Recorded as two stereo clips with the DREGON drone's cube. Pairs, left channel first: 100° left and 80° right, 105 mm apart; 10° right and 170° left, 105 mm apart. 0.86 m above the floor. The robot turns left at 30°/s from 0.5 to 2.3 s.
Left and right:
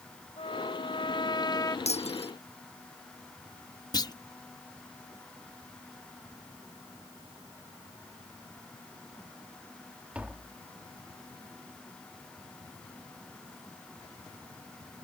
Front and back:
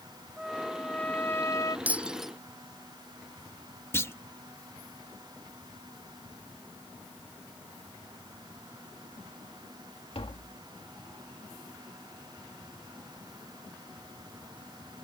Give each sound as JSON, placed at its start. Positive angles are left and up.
{"t": 0.4, "sound": "a trumpet", "azimuth_deg": 80}
{"t": 1.9, "sound": "breaking glass", "azimuth_deg": 95}
{"t": 3.9, "sound": "a clunk", "azimuth_deg": 50}
{"t": 10.2, "sound": "tapping", "azimuth_deg": -5}